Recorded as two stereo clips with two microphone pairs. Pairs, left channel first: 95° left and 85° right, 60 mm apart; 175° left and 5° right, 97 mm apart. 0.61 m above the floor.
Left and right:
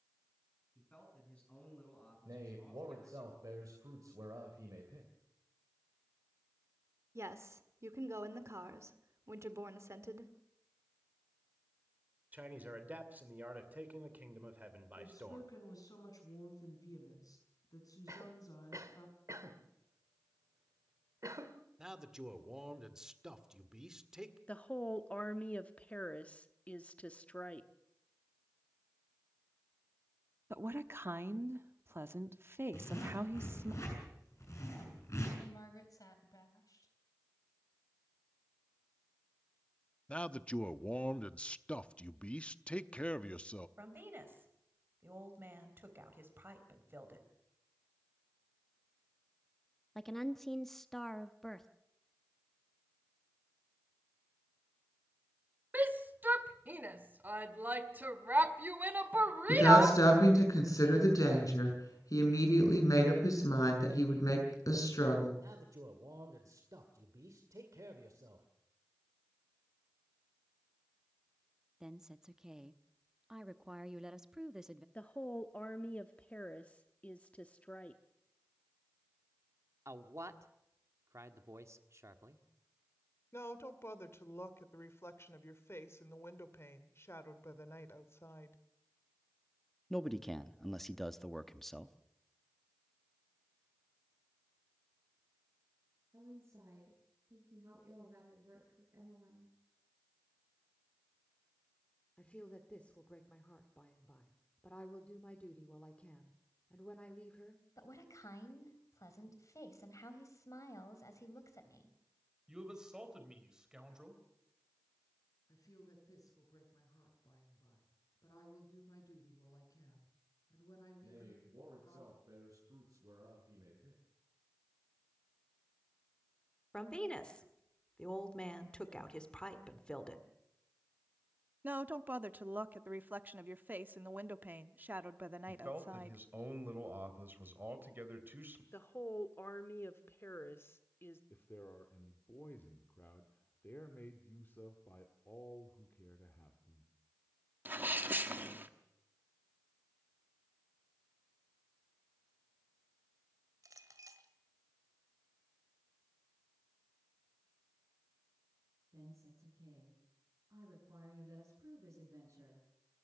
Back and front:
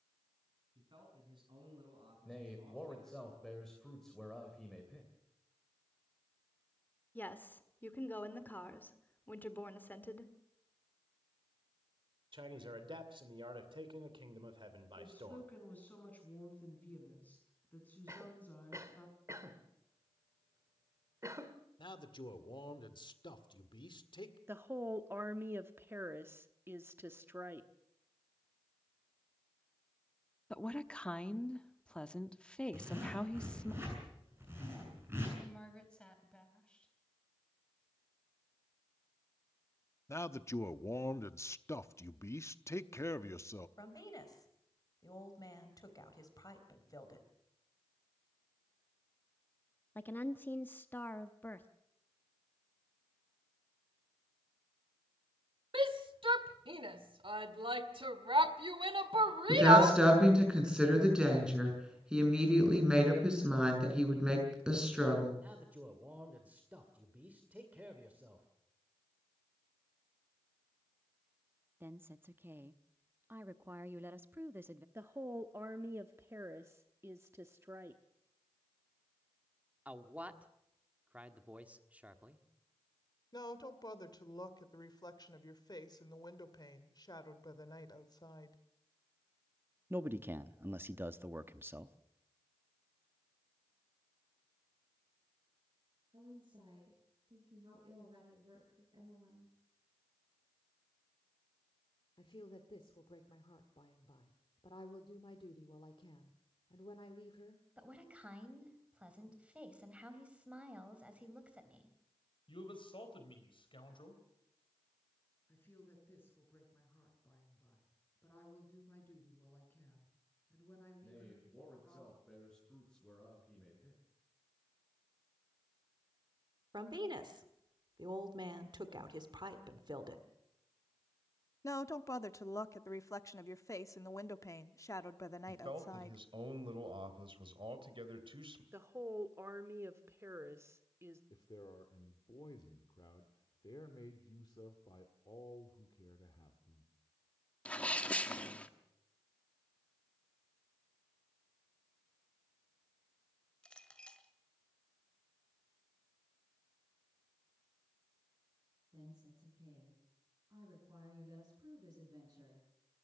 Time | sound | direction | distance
0.8 | a man speaking | 30° left | 6.5 m
2.2 | a man speaking | 100° right | 3 m
7.2 | a woman speaking | 115° right | 1.7 m
12.3 | a man speaking | 25° right | 2.5 m
15.0 | a woman speaking | 100° left | 6.5 m
18.1 | a cough | 60° right | 2 m
21.8 | a man speaking | 165° right | 1.8 m
24.5 | a woman speaking | 45° left | 1.0 m
30.5 | a woman speaking | 105° right | 0.8 m
32.7 | a zipper | 60° left | 8 m
35.4 | a woman speaking | 95° left | 3.5 m
40.1 | a man speaking | 145° left | 0.7 m
43.8 | a woman speaking | 135° right | 4 m
50.0 | a woman speaking | 165° left | 0.7 m
55.7 | a shout | 25° right | 1.6 m
59.5 | a woman speaking | 75° left | 6 m
65.4 | a man speaking | 75° right | 2 m
71.8 | a woman speaking | 10° right | 0.7 m
75.0 | a woman speaking | 40° left | 0.8 m
79.8 | a man speaking | 75° right | 1.5 m
83.3 | a woman speaking | 135° left | 1.8 m
89.9 | a man speaking | 20° left | 0.8 m
96.1 | a woman speaking | 40° right | 8 m
102.2 | a woman speaking | 160° left | 1.6 m
107.8 | a woman speaking | 70° left | 3.5 m
112.5 | a man speaking | 165° right | 3.5 m
115.5 | a woman speaking | 105° left | 7.5 m
121.0 | a man speaking | 100° right | 6.5 m
126.7 | a woman speaking | 25° left | 1.6 m
131.6 | a woman speaking | 135° right | 0.8 m
135.5 | a man speaking | 30° right | 2.5 m
138.7 | a woman speaking | 55° left | 1.4 m
141.3 | a man speaking | 145° left | 1.5 m
147.7 | a sneeze | 115° right | 1.5 m
153.6 | a clink | 105° right | 1.8 m
158.9 | a woman speaking | 60° right | 8 m